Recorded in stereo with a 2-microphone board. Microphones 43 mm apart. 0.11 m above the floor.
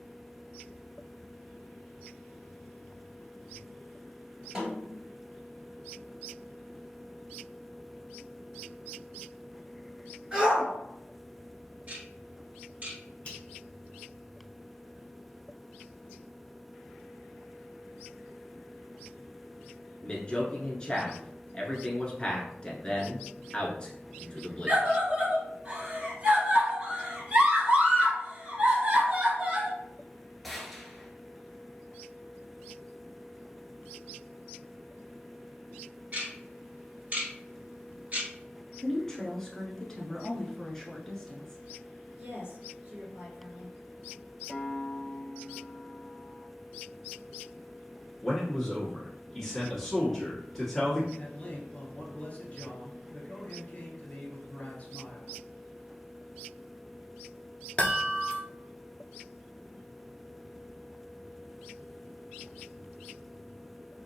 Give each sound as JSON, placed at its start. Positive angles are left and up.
{"t": 4.5, "sound": "a snare drum", "side_deg": -15, "distance_m": 1.4}
{"t": 10.3, "sound": "a shout", "side_deg": -25, "distance_m": 1.8}
{"t": 11.9, "sound": "ticking", "side_deg": -40, "distance_m": 1.4}
{"t": 13.2, "sound": "a finger snap", "side_deg": 30, "distance_m": 1.0}
{"t": 20.0, "sound": "a man speaking", "side_deg": 25, "distance_m": 1.1}
{"t": 24.7, "sound": "a scream", "side_deg": -30, "distance_m": 1.2}
{"t": 30.4, "sound": "a gunshot", "side_deg": 0, "distance_m": 0.8}
{"t": 36.1, "sound": "ticking", "side_deg": -35, "distance_m": 1.4}
{"t": 38.8, "sound": "a woman speaking", "side_deg": 10, "distance_m": 1.1}
{"t": 42.2, "sound": "a woman speaking", "side_deg": -30, "distance_m": 1.9}
{"t": 44.5, "sound": "a piano", "side_deg": 10, "distance_m": 1.5}
{"t": 48.2, "sound": "a man speaking", "side_deg": 5, "distance_m": 1.5}
{"t": 51.1, "sound": "a man speaking", "side_deg": 30, "distance_m": 1.8}
{"t": 57.8, "sound": "a chime", "side_deg": 30, "distance_m": 0.8}